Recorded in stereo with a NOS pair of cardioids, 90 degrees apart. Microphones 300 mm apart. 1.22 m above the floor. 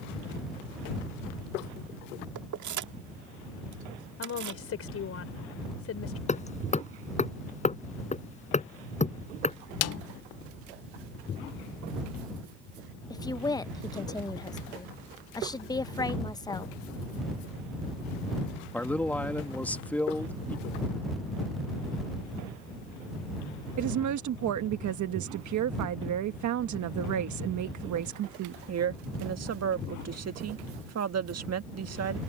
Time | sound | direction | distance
2.4 | keys jangling | 70° right | ?
4.2 | a woman speaking | 50° left | ?
6.3 | hammering | 20° left | ?
9.8 | a snare drum | 55° left | ?
13.1 | a woman speaking | 15° left | ?
18.7 | a man speaking | 5° left | ?
23.8 | a woman speaking | 70° right | ?
28.7 | a woman speaking | 55° right | ?